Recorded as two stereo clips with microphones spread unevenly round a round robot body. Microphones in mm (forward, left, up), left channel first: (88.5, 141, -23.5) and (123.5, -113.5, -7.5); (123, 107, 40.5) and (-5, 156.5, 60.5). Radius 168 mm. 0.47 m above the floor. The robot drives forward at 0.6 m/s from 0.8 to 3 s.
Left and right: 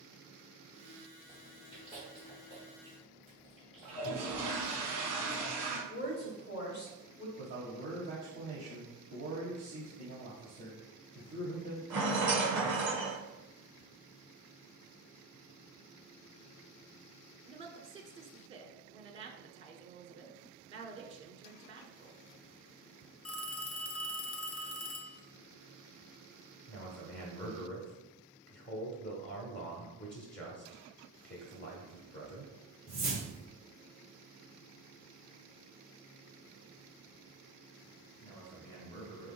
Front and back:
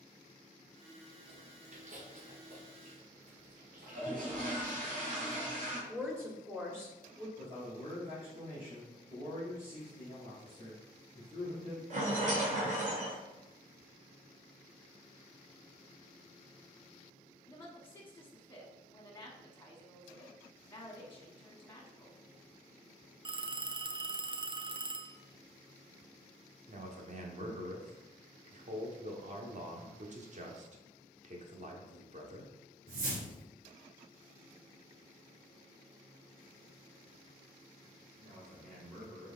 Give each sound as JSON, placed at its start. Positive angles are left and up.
{"t": 1.3, "sound": "chewing", "azimuth_deg": 150, "distance_m": 1.0}
{"t": 3.9, "sound": "a toilet flushing", "azimuth_deg": -165, "distance_m": 1.9}
{"t": 5.9, "sound": "a woman speaking", "azimuth_deg": 85, "distance_m": 2.0}
{"t": 7.4, "sound": "a man speaking", "azimuth_deg": -140, "distance_m": 1.7}
{"t": 11.9, "sound": "a rattle", "azimuth_deg": -165, "distance_m": 1.2}
{"t": 17.4, "sound": "a woman speaking", "azimuth_deg": -40, "distance_m": 0.7}
{"t": 23.2, "sound": "a phone ringing", "azimuth_deg": 95, "distance_m": 0.5}
{"t": 26.7, "sound": "a man speaking", "azimuth_deg": 135, "distance_m": 1.1}
{"t": 32.9, "sound": "a whoosh", "azimuth_deg": 160, "distance_m": 1.3}
{"t": 38.2, "sound": "a man speaking", "azimuth_deg": 170, "distance_m": 2.0}